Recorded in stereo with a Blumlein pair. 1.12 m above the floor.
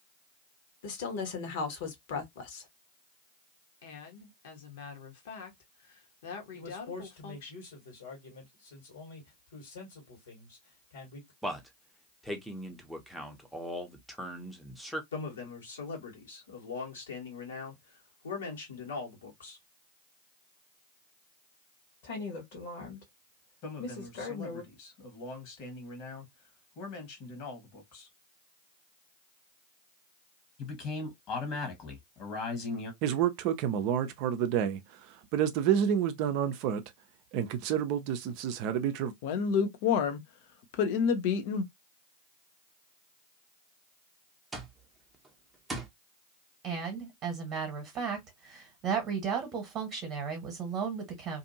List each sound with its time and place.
0.8 s a woman speaking: 50° left, 1.2 m
3.8 s a woman speaking: 55° left, 1.2 m
6.5 s a man speaking: 65° left, 1.5 m
11.4 s a man speaking: straight ahead, 0.8 m
15.1 s a man speaking: 65° left, 1.4 m
22.0 s a woman speaking: 45° left, 1.2 m
23.6 s a man speaking: 45° left, 1.4 m
30.6 s a man speaking: 35° left, 1.2 m
33.0 s a man speaking: 45° right, 0.5 m
39.2 s a woman speaking: 50° left, 0.6 m
44.5 s an alarm clock: 10° right, 0.8 m
46.6 s a woman speaking: 30° right, 1.1 m